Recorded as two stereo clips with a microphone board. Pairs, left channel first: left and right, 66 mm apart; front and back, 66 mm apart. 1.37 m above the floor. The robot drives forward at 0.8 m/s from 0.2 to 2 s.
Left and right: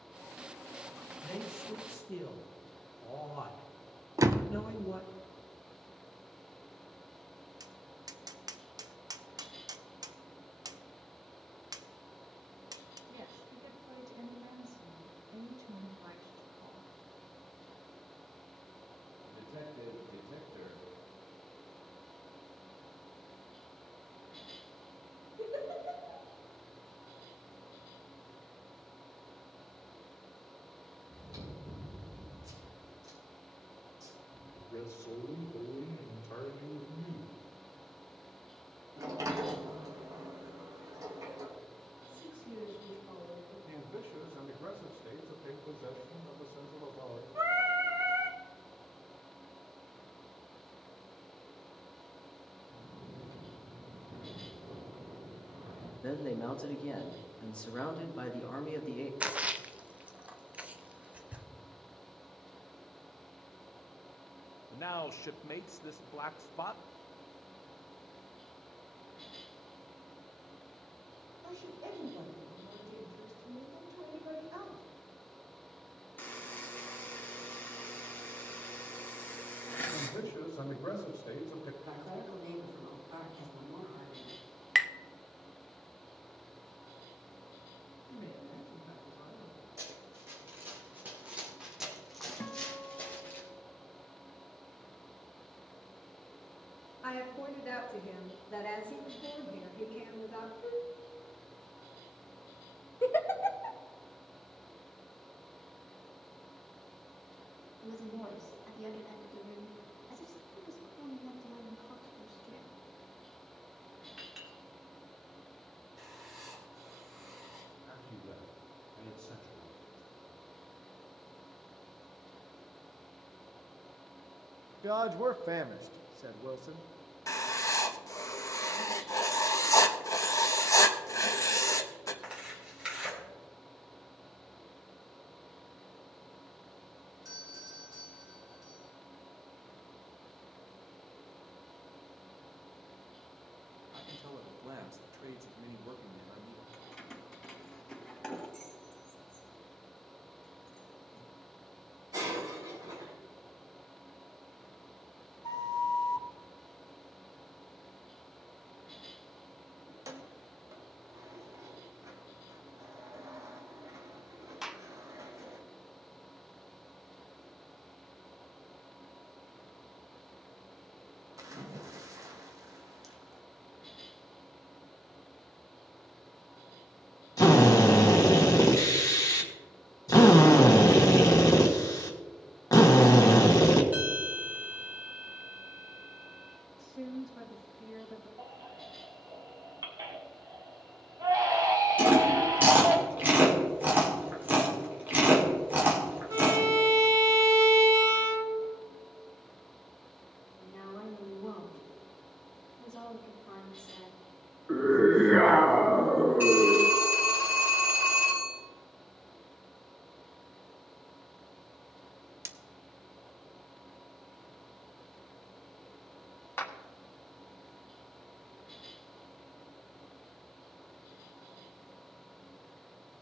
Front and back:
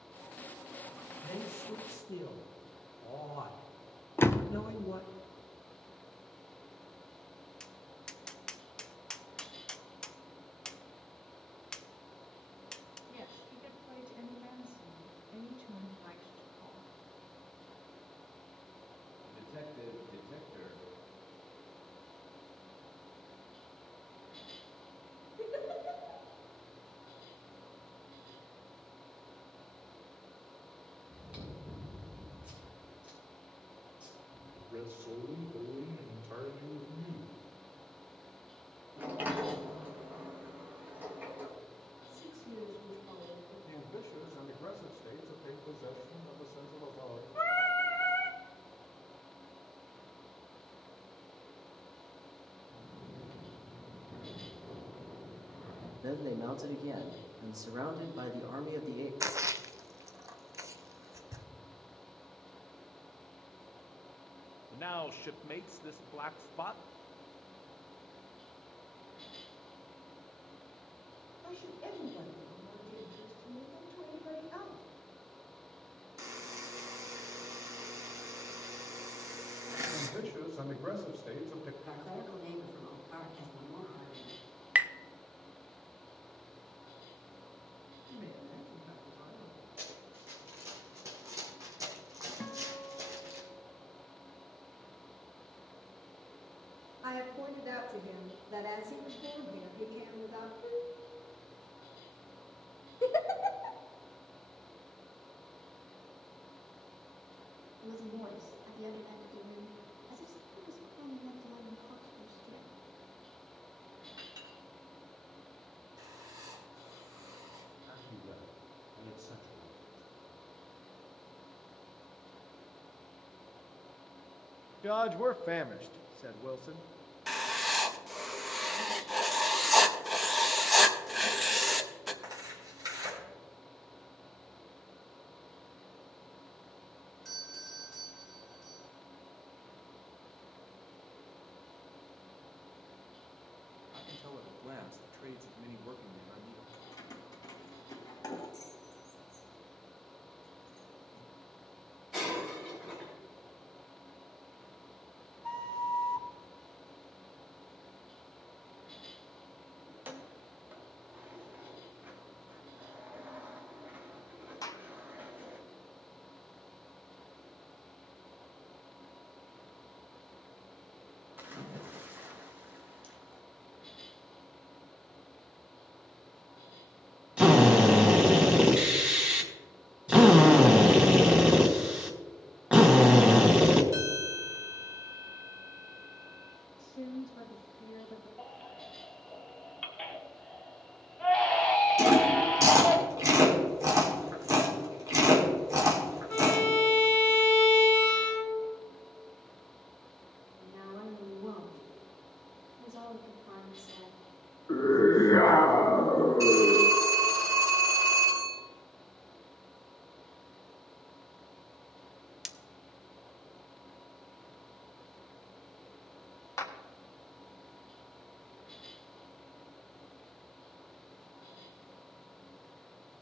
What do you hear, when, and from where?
1.2 s a man speaking: 10° left, 2.0 m; by 5.1 s 15° left, 1.4 m
4.2 s a door slam: 55° right, 0.7 m
7.6 s tapping: 80° right, 0.5 m
13.1 s a woman speaking: 110° right, 2.0 m
19.2 s a man speaking: 105° right, 3 m
25.4 s a giggle: 100° right, 4 m
31.1 s chewing: 110° right, 5.5 m
34.5 s a man speaking: 125° left, 3 m
39.0 s a sliding door: 120° right, 1.6 m
42.0 s a woman speaking: 160° right, 5.5 m
43.6 s a man speaking: 35° right, 1.8 m
47.4 s singing: 50° right, 1.1 m
52.7 s snoring: 90° right, 5.5 m
56.0 s a man speaking: 160° left, 1.5 m
59.2 s a splash: 155° right, 0.7 m
64.7 s a man speaking: 50° left, 0.5 m
71.4 s a woman speaking: 80° right, 4 m
76.2 s a buzzer: 150° left, 1.8 m
79.9 s a man speaking: 100° left, 2 m
81.8 s a woman speaking: 100° right, 4.5 m
84.8 s tapping: 175° left, 0.5 m
88.1 s a woman speaking: 120° left, 3 m
89.8 s running footsteps: 130° right, 3.5 m; by 93.4 s 145° left, 3 m
92.4 s a guitar: 55° left, 0.8 m
97.0 s a woman speaking: 160° left, 2.5 m
100.6 s a flute: 40° left, 0.9 m
103.0 s a giggle: 35° left, 1.0 m
107.8 s a woman speaking: 175° left, 3.5 m
114.2 s a clink: 175° right, 3 m
116.0 s writing: 175° right, 4 m
117.8 s a man speaking: 165° left, 4 m
124.8 s a man speaking: 75° right, 0.7 m
127.3 s writing: 90° left, 0.8 m
132.2 s tearing paper: 165° right, 4 m
137.2 s a doorbell: 90° right, 5 m
143.9 s a man speaking: 130° right, 1.3 m
146.7 s keys jangling: 10° left, 1.7 m
152.1 s breaking glass: 100° right, 5 m
155.4 s a flute: 75° left, 1.5 m
159.9 s keys jangling: 120° right, 1.3 m
164.6 s a gunshot: 5° right, 0.6 m
171.4 s a splash: 120° right, 1.4 m
177.4 s a drill: 110° left, 1.7 m
183.9 s a bell: 155° right, 3 m
186.8 s a woman speaking: straight ahead, 1.1 m
188.4 s a baby crying: 80° right, 1.9 m
192.0 s chewing: 150° right, 2.5 m
196.3 s a violin: 60° right, 2.5 m
200.6 s a woman speaking: 170° left, 3 m
204.7 s a scream: 10° right, 2 m
206.4 s a phone ringing: 150° right, 5 m
212.4 s breaking glass: 100° right, 0.7 m
216.6 s a clap: 35° left, 1.5 m